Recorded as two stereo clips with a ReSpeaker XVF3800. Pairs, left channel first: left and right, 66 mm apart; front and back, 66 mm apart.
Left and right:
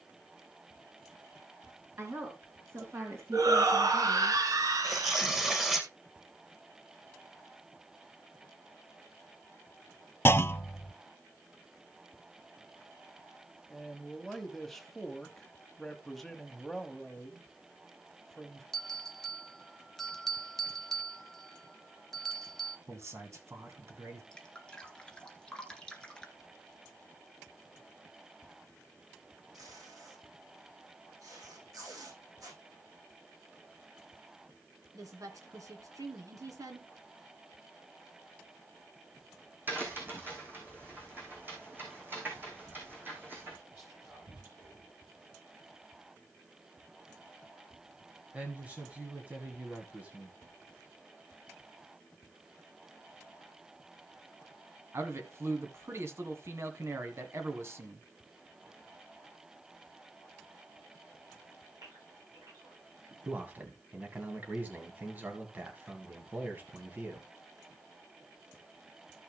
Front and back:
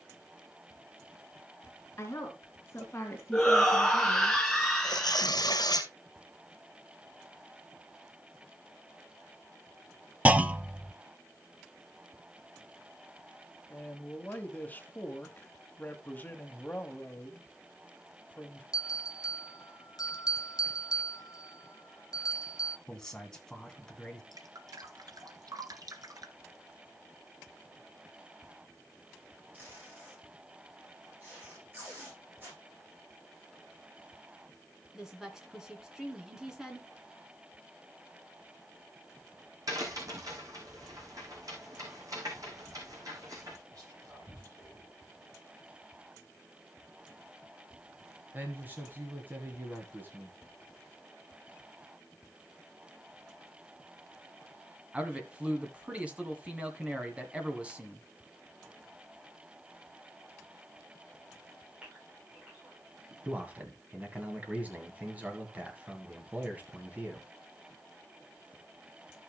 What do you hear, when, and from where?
2.0 s a woman speaking: 50° right, 3 m; by 4.3 s 90° right, 2 m
3.3 s a shout: 80° right, 2 m
4.8 s tearing paper: 5° right, 1.9 m
10.2 s a clunk: 120° left, 0.5 m
13.7 s a man speaking: 10° left, 1.3 m
18.7 s a bell: 5° left, 0.6 m
22.9 s a man speaking: 75° right, 2 m
24.3 s dripping: 165° left, 1.5 m
29.5 s tape being pulled: 120° right, 9 m
34.9 s a woman speaking: 100° right, 2.5 m
39.7 s a crack: 150° right, 4.5 m
43.7 s whispering: 140° right, 4 m
48.3 s a man speaking: 140° right, 1.7 m
54.9 s a man speaking: 115° right, 1.6 m
61.8 s a gasp: 110° right, 9 m
63.2 s a man speaking: 130° right, 1.9 m